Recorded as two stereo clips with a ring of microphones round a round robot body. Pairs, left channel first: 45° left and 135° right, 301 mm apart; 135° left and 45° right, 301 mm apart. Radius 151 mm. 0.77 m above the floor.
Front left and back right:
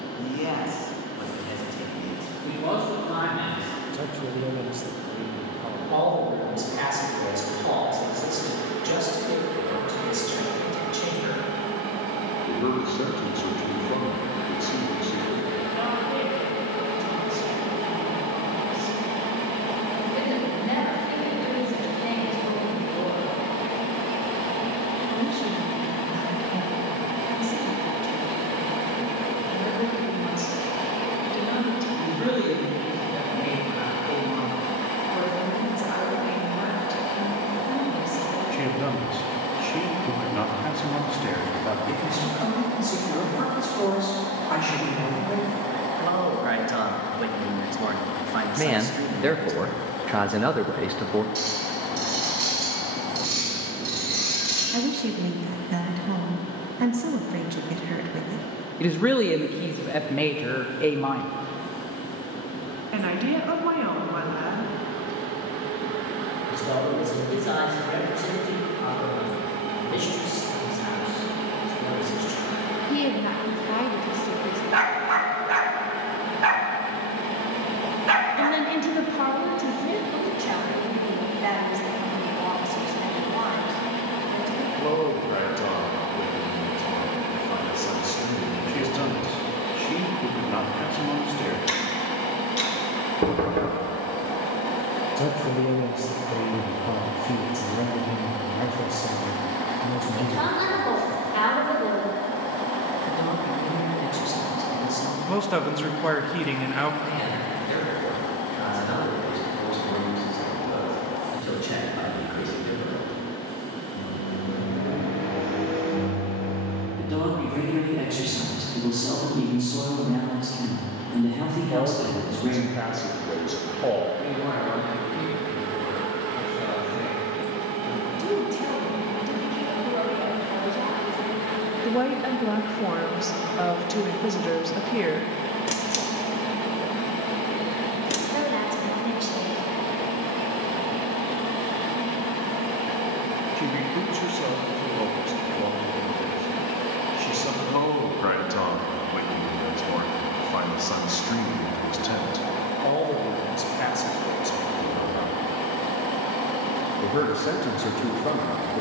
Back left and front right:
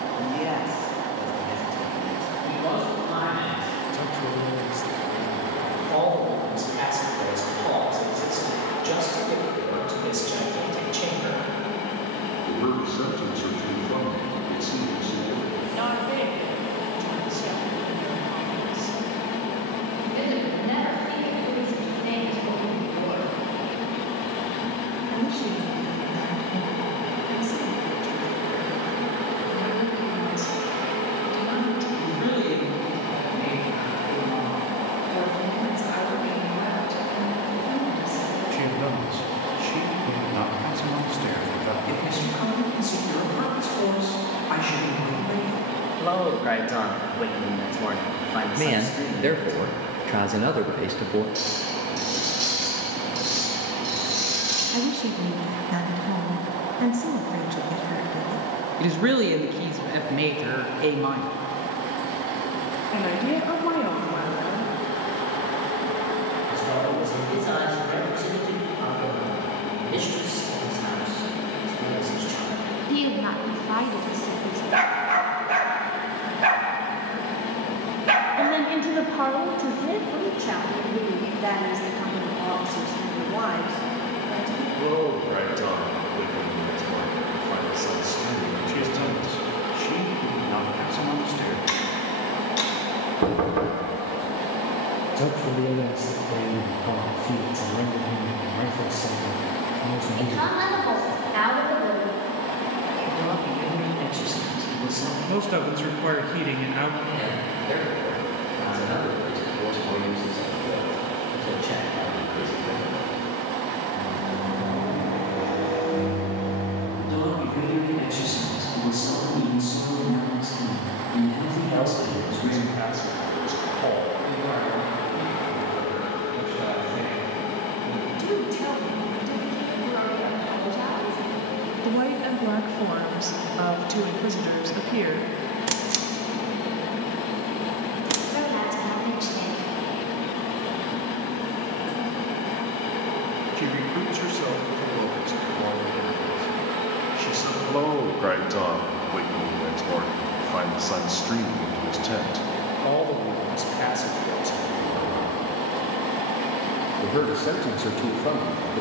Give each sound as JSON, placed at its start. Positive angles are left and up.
{"t": 0.1, "sound": "a man speaking", "azimuth_deg": 55, "distance_m": 1.0}
{"t": 2.4, "sound": "a man speaking", "azimuth_deg": -30, "distance_m": 1.7}
{"t": 3.9, "sound": "a man speaking", "azimuth_deg": 160, "distance_m": 0.7}
{"t": 5.9, "sound": "a man speaking", "azimuth_deg": -85, "distance_m": 3.0}
{"t": 12.5, "sound": "a man speaking", "azimuth_deg": 100, "distance_m": 1.4}
{"t": 15.7, "sound": "a woman speaking", "azimuth_deg": -65, "distance_m": 1.9}
{"t": 20.0, "sound": "a woman speaking", "azimuth_deg": 100, "distance_m": 2.5}
{"t": 25.1, "sound": "a woman speaking", "azimuth_deg": 180, "distance_m": 1.4}
{"t": 29.5, "sound": "a woman speaking", "azimuth_deg": 105, "distance_m": 2.0}
{"t": 31.9, "sound": "a woman speaking", "azimuth_deg": 125, "distance_m": 3.0}
{"t": 35.1, "sound": "a woman speaking", "azimuth_deg": 80, "distance_m": 2.5}
{"t": 38.5, "sound": "a man speaking", "azimuth_deg": -40, "distance_m": 1.1}
{"t": 41.9, "sound": "a man speaking", "azimuth_deg": 120, "distance_m": 1.9}
{"t": 46.0, "sound": "a man speaking", "azimuth_deg": -145, "distance_m": 0.9}
{"t": 48.6, "sound": "a man speaking", "azimuth_deg": -55, "distance_m": 0.5}
{"t": 51.4, "sound": "a clink", "azimuth_deg": -75, "distance_m": 3.5}
{"t": 54.7, "sound": "a woman speaking", "azimuth_deg": -85, "distance_m": 0.6}
{"t": 58.8, "sound": "a woman speaking", "azimuth_deg": -35, "distance_m": 0.5}
{"t": 62.9, "sound": "a woman speaking", "azimuth_deg": -155, "distance_m": 1.0}
{"t": 66.5, "sound": "a man speaking", "azimuth_deg": -10, "distance_m": 3.0}
{"t": 72.9, "sound": "a woman speaking", "azimuth_deg": 105, "distance_m": 0.6}
{"t": 74.7, "sound": "a dog barking", "azimuth_deg": -105, "distance_m": 0.7}
{"t": 78.4, "sound": "a woman speaking", "azimuth_deg": 35, "distance_m": 0.7}
{"t": 80.1, "sound": "a woman speaking", "azimuth_deg": -125, "distance_m": 1.3}
{"t": 84.8, "sound": "a man speaking", "azimuth_deg": -5, "distance_m": 1.1}
{"t": 88.7, "sound": "a man speaking", "azimuth_deg": 130, "distance_m": 1.2}
{"t": 91.7, "sound": "ticking", "azimuth_deg": 115, "distance_m": 1.4}
{"t": 93.2, "sound": "knocking", "azimuth_deg": -75, "distance_m": 1.2}
{"t": 95.2, "sound": "a man speaking", "azimuth_deg": 90, "distance_m": 0.7}
{"t": 100.2, "sound": "a woman speaking", "azimuth_deg": -25, "distance_m": 2.0}
{"t": 103.1, "sound": "a man speaking", "azimuth_deg": 40, "distance_m": 1.0}
{"t": 105.3, "sound": "a man speaking", "azimuth_deg": -45, "distance_m": 0.6}
{"t": 107.0, "sound": "a man speaking", "azimuth_deg": 20, "distance_m": 3.0}
{"t": 114.0, "sound": "a microwave", "azimuth_deg": 5, "distance_m": 3.0}
{"t": 117.0, "sound": "a man speaking", "azimuth_deg": 130, "distance_m": 1.8}
{"t": 121.7, "sound": "a man speaking", "azimuth_deg": -45, "distance_m": 0.7}
{"t": 124.2, "sound": "a man speaking", "azimuth_deg": -40, "distance_m": 1.8}
{"t": 128.1, "sound": "a woman speaking", "azimuth_deg": 160, "distance_m": 1.5}
{"t": 131.8, "sound": "a woman speaking", "azimuth_deg": -45, "distance_m": 0.6}
{"t": 135.7, "sound": "a camera shutter", "azimuth_deg": -25, "distance_m": 0.6}
{"t": 138.3, "sound": "a woman speaking", "azimuth_deg": 175, "distance_m": 1.2}
{"t": 143.6, "sound": "a man speaking", "azimuth_deg": -70, "distance_m": 0.9}
{"t": 147.7, "sound": "a man speaking", "azimuth_deg": 45, "distance_m": 0.8}
{"t": 152.8, "sound": "a man speaking", "azimuth_deg": 90, "distance_m": 0.9}
{"t": 154.8, "sound": "knocking", "azimuth_deg": -10, "distance_m": 2.5}
{"t": 157.0, "sound": "a man speaking", "azimuth_deg": 85, "distance_m": 0.9}